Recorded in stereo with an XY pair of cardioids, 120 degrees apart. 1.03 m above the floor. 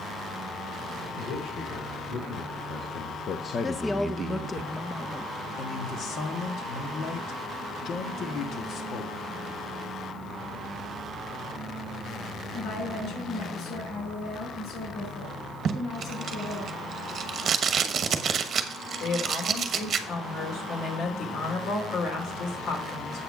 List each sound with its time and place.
1.1 s a man speaking: 65° left, 3.5 m; by 4.6 s 75° right, 0.8 m
3.6 s a woman speaking: 15° left, 0.8 m
5.6 s a man speaking: 55° left, 1.5 m
12.5 s a woman speaking: 70° left, 5.5 m
15.7 s tape being pulled: 45° right, 1.0 m
19.0 s a woman speaking: 65° left, 3.5 m